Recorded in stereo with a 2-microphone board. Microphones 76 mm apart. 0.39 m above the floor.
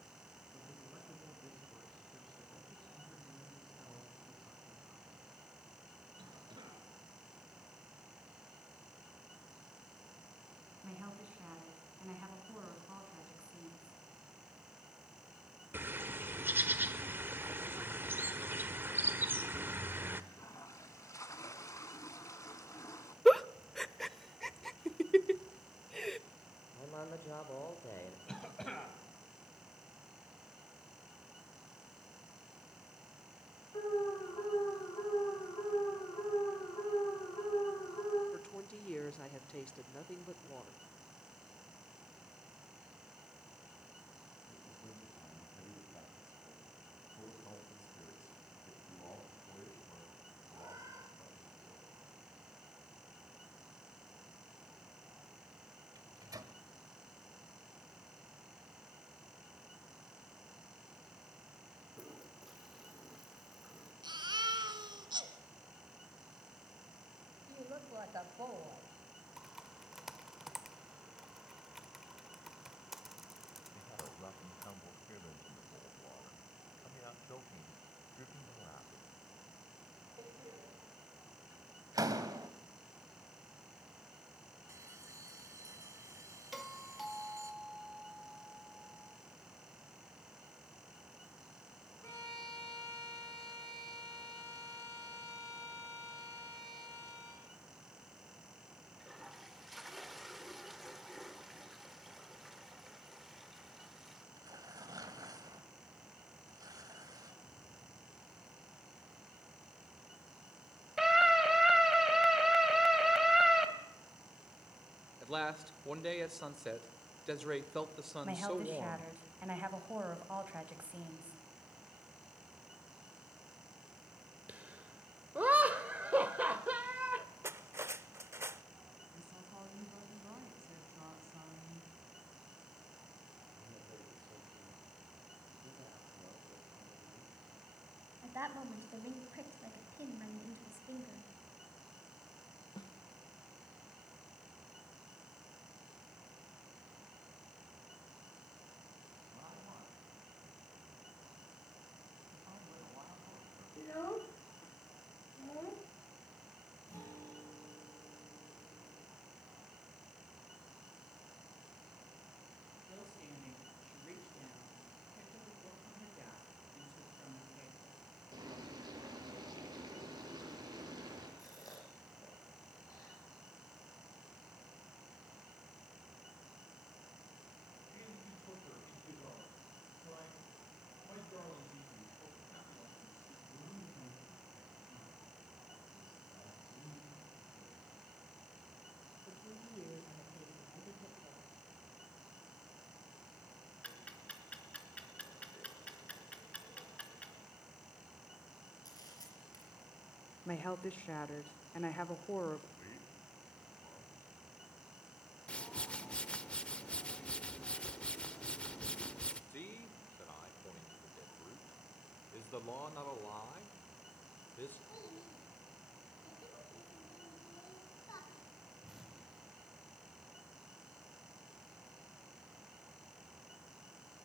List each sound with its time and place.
0.5 s a man speaking: 5° right (ahead or behind), 4.5 m
6.2 s a cough: 75° right (ahead or behind), 5.5 m
10.8 s a woman speaking: 20° right (ahead or behind), 3.5 m
15.7 s a bird: 25° right (ahead or behind), 1.1 m
20.3 s a toilet flushing: 45° left (ahead or behind), 1.0 m
23.2 s a giggle: 5° left (ahead or behind), 0.5 m
26.7 s a man speaking: 35° left (ahead or behind), 1.5 m
28.3 s a cough: 10° left (ahead or behind), 2 m
33.7 s an alarm: 80° left, 6 m
38.3 s a woman speaking: 15° left (ahead or behind), 0.9 m
44.5 s a man speaking: 40° left (ahead or behind), 3 m
50.5 s a cat meowing: 40° right (ahead or behind), 4 m
56.0 s a microwave: 50° right (ahead or behind), 1.3 m
61.9 s a toilet flushing: centre (ahead or behind), 4 m
64.0 s a baby crying: 75° right (ahead or behind), 1.7 m
67.5 s a woman speaking: 50° right (ahead or behind), 2.5 m
69.4 s typing on a keyboard: 5° right (ahead or behind), 1.4 m
73.7 s a man speaking: 40° left (ahead or behind), 1.5 m
80.2 s a door slam: 55° right (ahead or behind), 1.9 m
84.7 s a bell: 40° right (ahead or behind), 2.5 m
86.5 s a doorbell: centre (ahead or behind), 1.7 m
92.0 s a violin: 40° left (ahead or behind), 9.5 m
99.0 s a toilet flushing: centre (ahead or behind), 1.3 m
104.4 s tearing paper: 50° right (ahead or behind), 1.9 m
107.4 s an explosion: 25° right (ahead or behind), 8 m
111.0 s a scream: 5° right (ahead or behind), 2.5 m
115.2 s a man speaking: 5° right (ahead or behind), 1.0 m
118.2 s a woman speaking: 20° right (ahead or behind), 2.5 m
124.5 s laughter: 20° right (ahead or behind), 1.2 m
127.4 s cutlery clinking: 35° right (ahead or behind), 0.6 m
129.1 s a woman speaking: 35° right (ahead or behind), 3.5 m
133.6 s a man speaking: 65° right (ahead or behind), 8.5 m
138.2 s a woman speaking: 35° right (ahead or behind), 2.5 m
142.8 s a snare drum: 65° left (ahead or behind), 1.3 m
149.3 s a man speaking: 70° right (ahead or behind), 2.5 m
153.8 s a child speaking: 35° left (ahead or behind), 0.5 m
156.9 s a guitar: 40° left (ahead or behind), 9 m
162.9 s a woman speaking: centre (ahead or behind), 9.5 m
168.3 s boiling: 65° right (ahead or behind), 7 m
171.4 s a gasp: 50° left (ahead or behind), 5.5 m
177.9 s a man speaking: 40° left (ahead or behind), 8.5 m
183.5 s a man speaking: 65° left (ahead or behind), 9.5 m
189.2 s a woman speaking: 15° left (ahead or behind), 7.5 m
193.8 s ticking: 15° left (ahead or behind), 3.5 m
198.8 s a camera shutter: 55° left (ahead or behind), 5.5 m
200.4 s a woman speaking: 20° left (ahead or behind), 0.8 m
202.8 s a man speaking: 40° left (ahead or behind), 2.5 m
205.5 s a whoosh: 15° left (ahead or behind), 0.7 m
209.5 s a man speaking: 25° left (ahead or behind), 1.4 m
214.9 s a child speaking: 55° left (ahead or behind), 4 m
218.8 s an explosion: 5° right (ahead or behind), 1.5 m